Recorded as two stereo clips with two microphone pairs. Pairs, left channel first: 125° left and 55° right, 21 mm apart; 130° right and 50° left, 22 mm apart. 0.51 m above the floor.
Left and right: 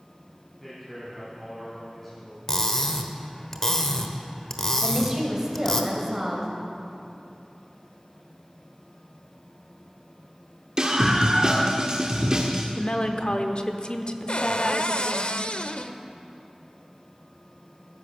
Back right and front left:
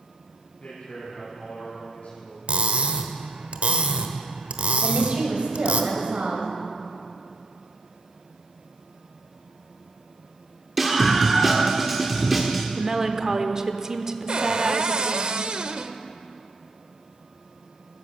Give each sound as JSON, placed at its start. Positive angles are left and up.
{"t": 0.6, "sound": "a man speaking", "azimuth_deg": -165, "distance_m": 3.5}
{"t": 2.5, "sound": "cutlery clinking", "azimuth_deg": 60, "distance_m": 1.1}
{"t": 4.8, "sound": "a woman speaking", "azimuth_deg": 15, "distance_m": 3.0}
{"t": 10.8, "sound": "a scream", "azimuth_deg": -30, "distance_m": 1.0}
{"t": 12.8, "sound": "a woman speaking", "azimuth_deg": 105, "distance_m": 1.0}
{"t": 14.3, "sound": "a cupboard door", "azimuth_deg": 95, "distance_m": 0.6}